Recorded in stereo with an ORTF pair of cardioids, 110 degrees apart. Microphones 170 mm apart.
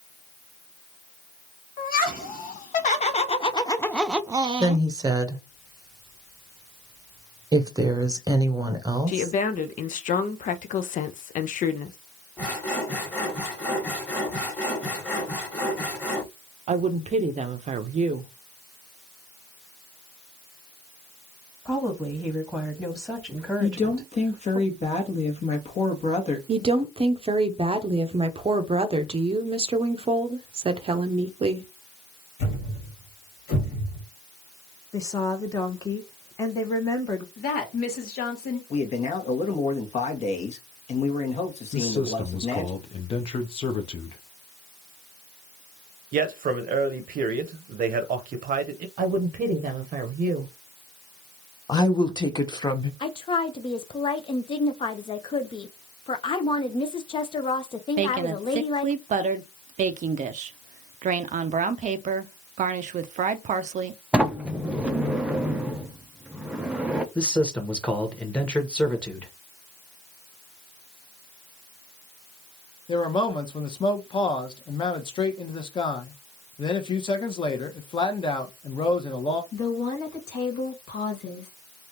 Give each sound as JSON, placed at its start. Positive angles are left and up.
{"t": 1.8, "sound": "laughter", "azimuth_deg": 60, "distance_m": 1.4}
{"t": 4.6, "sound": "a woman speaking", "azimuth_deg": -20, "distance_m": 0.8}
{"t": 9.1, "sound": "a woman speaking", "azimuth_deg": 50, "distance_m": 0.5}
{"t": 12.4, "sound": "sawing", "azimuth_deg": 10, "distance_m": 1.5}
{"t": 16.7, "sound": "a woman speaking", "azimuth_deg": -45, "distance_m": 0.6}
{"t": 21.6, "sound": "a woman speaking", "azimuth_deg": 0, "distance_m": 1.4}
{"t": 23.6, "sound": "a woman speaking", "azimuth_deg": 40, "distance_m": 1.2}
{"t": 26.5, "sound": "a woman speaking", "azimuth_deg": -35, "distance_m": 0.7}
{"t": 32.4, "sound": "a thud", "azimuth_deg": 65, "distance_m": 1.7}
{"t": 34.9, "sound": "a woman speaking", "azimuth_deg": 20, "distance_m": 1.0}
{"t": 37.4, "sound": "a woman speaking", "azimuth_deg": 65, "distance_m": 1.5}
{"t": 38.7, "sound": "a man speaking", "azimuth_deg": 45, "distance_m": 1.1}
{"t": 41.7, "sound": "a man speaking", "azimuth_deg": 35, "distance_m": 0.7}
{"t": 46.1, "sound": "a man speaking", "azimuth_deg": -55, "distance_m": 0.8}
{"t": 49.0, "sound": "a woman speaking", "azimuth_deg": -55, "distance_m": 0.8}
{"t": 51.7, "sound": "a woman speaking", "azimuth_deg": 25, "distance_m": 0.7}
{"t": 53.0, "sound": "a woman speaking", "azimuth_deg": 30, "distance_m": 0.7}
{"t": 58.0, "sound": "a woman speaking", "azimuth_deg": -45, "distance_m": 0.5}
{"t": 64.1, "sound": "a sliding door", "azimuth_deg": -5, "distance_m": 0.5}
{"t": 67.2, "sound": "a man speaking", "azimuth_deg": 5, "distance_m": 1.2}
{"t": 72.9, "sound": "a man speaking", "azimuth_deg": 30, "distance_m": 1.0}
{"t": 79.5, "sound": "a woman speaking", "azimuth_deg": 70, "distance_m": 1.9}